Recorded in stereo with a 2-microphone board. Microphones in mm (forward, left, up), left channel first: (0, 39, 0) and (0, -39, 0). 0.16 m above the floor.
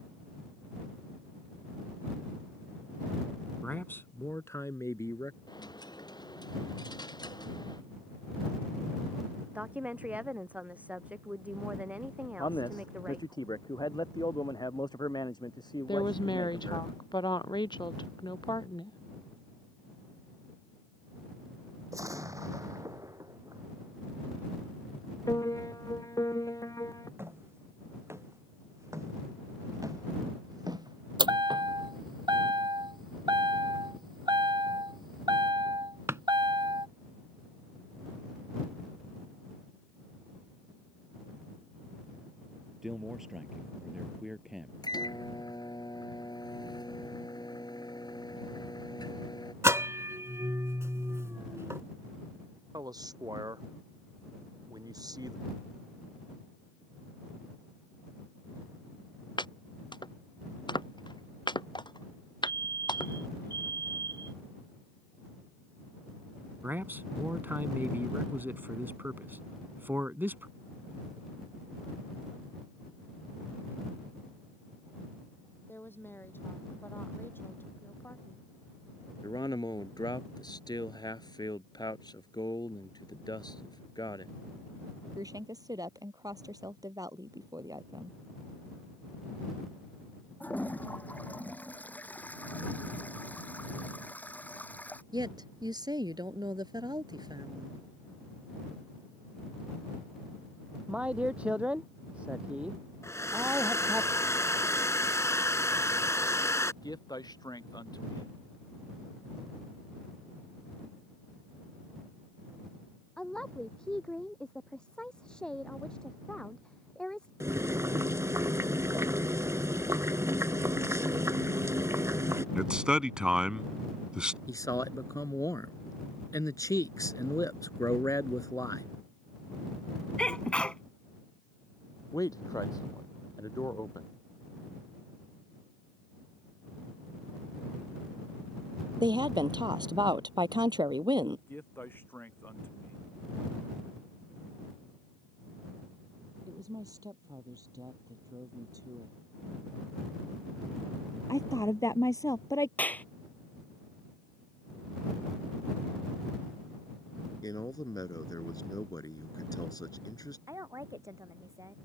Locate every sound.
3.6 s a man speaking: 20° left (ahead or behind); by 5.4 s 45° left (ahead or behind)
5.5 s a dropped coin: 60° left (ahead or behind)
9.6 s a woman speaking: 15° right (ahead or behind)
12.4 s a man speaking: 60° left (ahead or behind)
15.9 s a woman speaking: 70° left (ahead or behind)
21.9 s an explosion: 40° right (ahead or behind)
25.3 s a piano: 45° left (ahead or behind)
27.2 s footsteps: 30° right (ahead or behind); by 31.7 s 75° right (ahead or behind)
31.2 s a chime: 70° right (ahead or behind)
36.1 s a drawer: 35° right (ahead or behind)
42.8 s a man speaking: 5° right (ahead or behind)
44.8 s a microwave: 65° left (ahead or behind)
49.6 s a bell: 35° right (ahead or behind)
52.7 s a man speaking: 55° right (ahead or behind)
59.4 s chopping: 70° left (ahead or behind)
62.4 s a fire alarm: 55° right (ahead or behind)
66.6 s a man speaking: 25° right (ahead or behind)
75.7 s a woman speaking: 25° left (ahead or behind)
79.2 s a man speaking: 60° left (ahead or behind)
85.2 s a woman speaking: 50° right (ahead or behind)
90.4 s a toilet flushing: 20° left (ahead or behind)
95.1 s a woman speaking: 60° right (ahead or behind)
100.9 s a man speaking: 15° right (ahead or behind)
103.0 s a hair dryer: 40° left (ahead or behind)
106.8 s a man speaking: 55° left (ahead or behind)
113.2 s a woman speaking: 10° left (ahead or behind)
117.4 s boiling: 35° right (ahead or behind)
122.5 s a man speaking: 10° right (ahead or behind)
124.5 s a man speaking: 45° left (ahead or behind)
130.2 s a sneeze: 15° left (ahead or behind)
132.1 s a man speaking: 50° left (ahead or behind)
139.0 s a woman speaking: 65° right (ahead or behind)
141.5 s a man speaking: 25° left (ahead or behind)
146.5 s a woman speaking: 50° right (ahead or behind)
151.3 s a woman speaking: 45° left (ahead or behind)
152.8 s a clap: 20° left (ahead or behind)
157.4 s a man speaking: 55° left (ahead or behind)
160.5 s a woman speaking: 45° right (ahead or behind)